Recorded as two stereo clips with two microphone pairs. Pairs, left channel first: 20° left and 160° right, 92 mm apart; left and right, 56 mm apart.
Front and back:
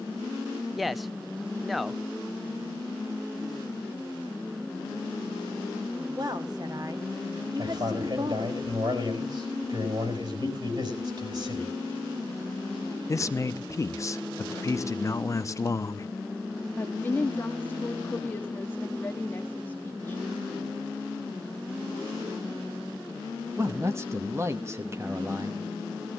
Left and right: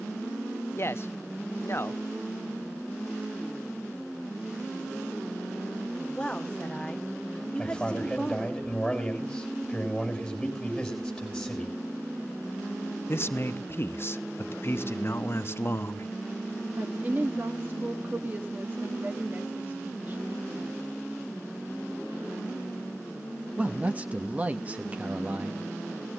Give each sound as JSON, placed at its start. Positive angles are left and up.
{"t": 0.8, "sound": "a man speaking", "azimuth_deg": 110, "distance_m": 0.6}
{"t": 6.1, "sound": "a woman speaking", "azimuth_deg": 165, "distance_m": 1.1}
{"t": 7.6, "sound": "a man speaking", "azimuth_deg": 175, "distance_m": 5.5}
{"t": 13.1, "sound": "a man speaking", "azimuth_deg": 65, "distance_m": 0.6}
{"t": 16.8, "sound": "a woman speaking", "azimuth_deg": -45, "distance_m": 1.1}
{"t": 23.6, "sound": "a man speaking", "azimuth_deg": -125, "distance_m": 1.0}